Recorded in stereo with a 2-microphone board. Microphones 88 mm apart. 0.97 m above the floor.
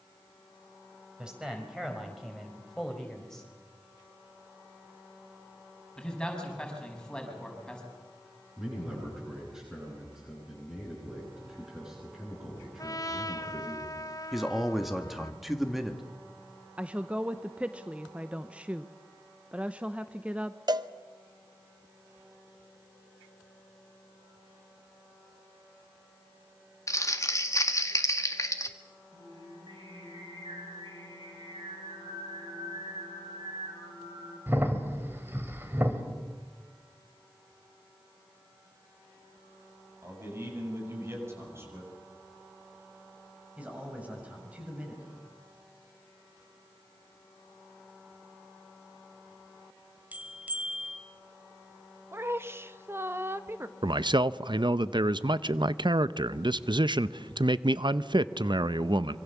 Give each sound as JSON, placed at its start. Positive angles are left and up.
{"t": 1.2, "sound": "a man speaking", "side_deg": -10, "distance_m": 5.0}
{"t": 6.0, "sound": "a man speaking", "side_deg": 10, "distance_m": 5.5}
{"t": 8.6, "sound": "a man speaking", "side_deg": -10, "distance_m": 9.5}
{"t": 12.8, "sound": "a trumpet", "side_deg": 45, "distance_m": 1.3}
{"t": 14.3, "sound": "a man speaking", "side_deg": 0, "distance_m": 1.6}
{"t": 16.8, "sound": "a woman speaking", "side_deg": -15, "distance_m": 0.7}
{"t": 20.7, "sound": "a cowbell", "side_deg": -55, "distance_m": 0.7}
{"t": 26.9, "sound": "crumpling", "side_deg": 35, "distance_m": 1.7}
{"t": 29.1, "sound": "singing", "side_deg": -75, "distance_m": 6.0}
{"t": 34.5, "sound": "a crack", "side_deg": -25, "distance_m": 2.5}
{"t": 40.0, "sound": "a man speaking", "side_deg": -30, "distance_m": 8.0}
{"t": 43.6, "sound": "a man speaking", "side_deg": -15, "distance_m": 7.5}
{"t": 50.1, "sound": "a bell", "side_deg": -20, "distance_m": 2.5}
{"t": 52.1, "sound": "a woman speaking", "side_deg": -30, "distance_m": 1.1}
{"t": 53.8, "sound": "a man speaking", "side_deg": -60, "distance_m": 0.6}